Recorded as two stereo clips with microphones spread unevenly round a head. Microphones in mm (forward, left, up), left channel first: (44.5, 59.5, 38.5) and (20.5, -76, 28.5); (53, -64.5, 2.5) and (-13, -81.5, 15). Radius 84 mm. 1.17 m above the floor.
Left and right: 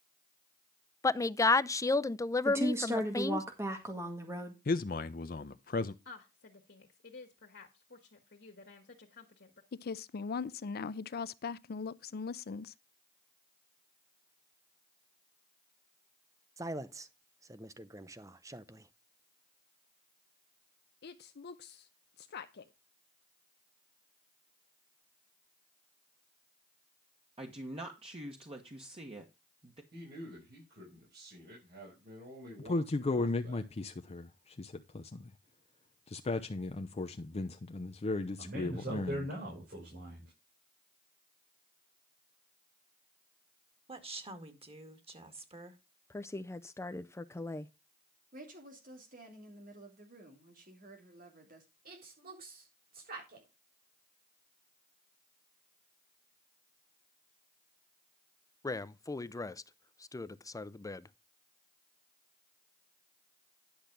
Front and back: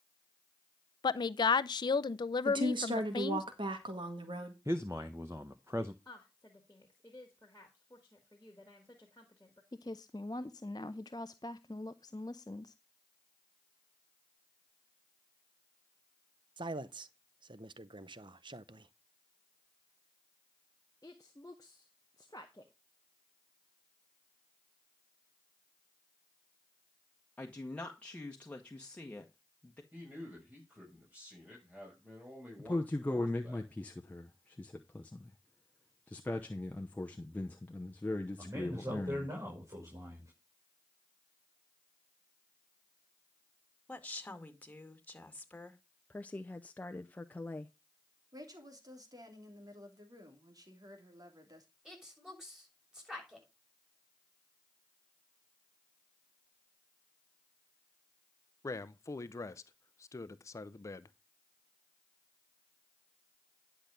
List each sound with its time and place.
1.0 s a woman speaking: 10° left, 0.6 m
2.5 s a woman speaking: 175° right, 1.8 m
4.7 s a man speaking: 120° left, 0.5 m
6.0 s a woman speaking: 85° left, 1.7 m
9.7 s a woman speaking: 70° left, 0.6 m
16.6 s a man speaking: 165° right, 0.7 m
21.0 s a woman speaking: 80° left, 0.7 m
27.4 s a woman speaking: 55° right, 1.5 m
29.9 s a man speaking: 100° right, 6 m
32.6 s a man speaking: 60° left, 0.8 m
38.4 s a man speaking: 120° right, 6 m
43.9 s a woman speaking: 50° right, 2 m
46.1 s a woman speaking: 15° left, 0.6 m
48.3 s a woman speaking: 135° right, 3 m
51.9 s a woman speaking: 85° right, 7 m
58.6 s a man speaking: 15° left, 0.7 m